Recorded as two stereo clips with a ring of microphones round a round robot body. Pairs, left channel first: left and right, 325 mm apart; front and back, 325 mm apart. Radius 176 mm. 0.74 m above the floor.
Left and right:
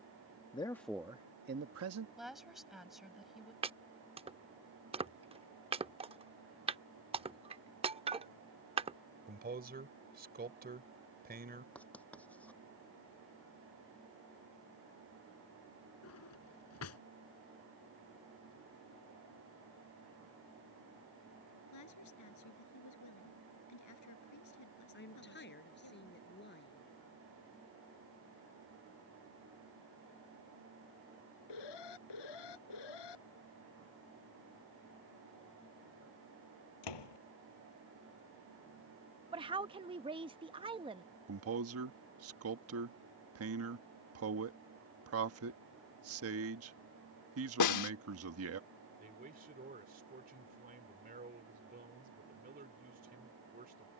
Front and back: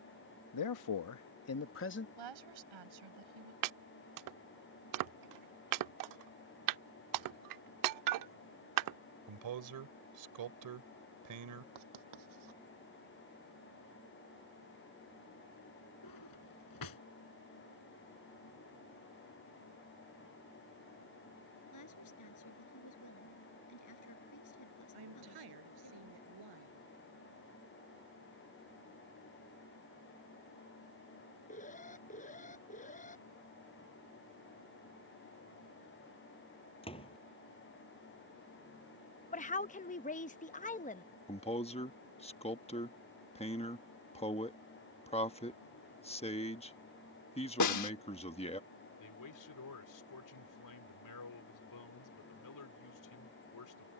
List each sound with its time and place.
0.5 s a man speaking: 15° left; by 2.1 s 55° right
2.2 s a woman speaking: straight behind
3.6 s chopping: 165° right
9.3 s a man speaking: 150° right
11.8 s writing: 175° left
16.0 s a drawer: 40° left
21.7 s a woman speaking: 45° left
24.9 s a woman speaking: 150° left
31.5 s an alarm: 70° left
36.8 s a door slam: 75° left
39.3 s a woman speaking: 35° right
41.3 s a man speaking: 65° right
47.6 s a snare drum: 45° left
49.0 s a man speaking: 25° right